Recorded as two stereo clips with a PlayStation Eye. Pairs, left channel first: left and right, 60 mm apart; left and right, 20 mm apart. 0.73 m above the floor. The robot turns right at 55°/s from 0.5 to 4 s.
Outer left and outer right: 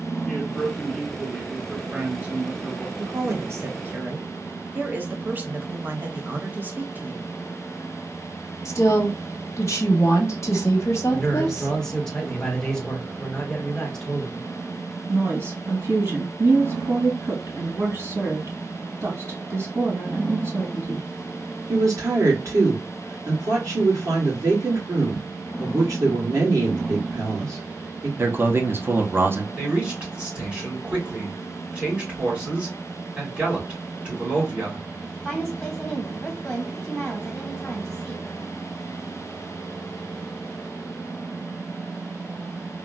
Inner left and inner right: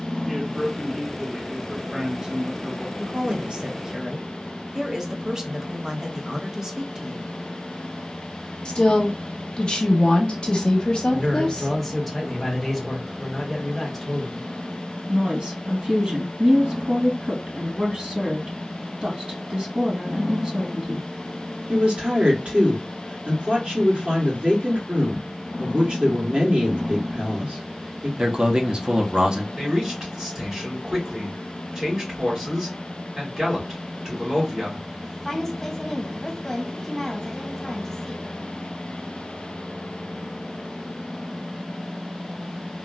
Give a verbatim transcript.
He had broken equally with her friends and with her work. Calling me, said the curate. Here is the person of whom I had the honor to speak to you. Still, did she want to save herself? Nerves drawn so tightly by the day's work were not yet relaxed wholly. Noise, confusion, meals poorly cooked and worse served, dust, disorder, and uncertainty. He was tired, too, and thought she would find a vacant room, of which there were many in the big palace. Their clothing is full of rosin. They reached the station quickly, changed horses, and galloped to Volovia. Finest place in England, worth going fifty miles at any time to see.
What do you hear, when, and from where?
0.3 s a man speaking: centre (ahead or behind), 0.9 m; by 2.9 s 15° right (ahead or behind), 0.9 m
3.0 s a woman speaking: 100° right, 0.7 m; by 7.3 s 40° right, 0.7 m
8.7 s a woman speaking: 50° left (ahead or behind), 0.9 m
11.1 s a man speaking: 10° left (ahead or behind), 1.1 m
15.1 s a woman speaking: 40° right (ahead or behind), 1.3 m
21.7 s a woman speaking: 55° right (ahead or behind), 2.5 m
28.2 s a man speaking: 40° right (ahead or behind), 0.6 m
29.6 s a man speaking: 20° right (ahead or behind), 2.5 m
35.0 s a woman speaking: 15° left (ahead or behind), 1.2 m